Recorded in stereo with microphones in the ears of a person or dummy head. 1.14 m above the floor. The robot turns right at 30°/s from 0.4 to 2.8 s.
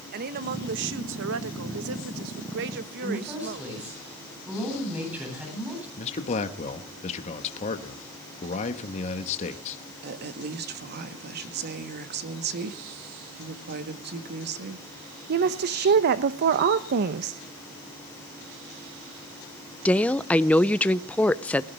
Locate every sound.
0.1 s a woman speaking: 130° right, 1.3 m; by 3.7 s 60° right, 1.3 m
3.0 s a woman speaking: 10° right (ahead or behind), 9.5 m
6.0 s a man speaking: 35° left (ahead or behind), 1.4 m
10.0 s a woman speaking: 55° right (ahead or behind), 1.7 m
15.3 s a woman speaking: 55° right (ahead or behind), 0.8 m
19.9 s a woman speaking: 5° left (ahead or behind), 0.6 m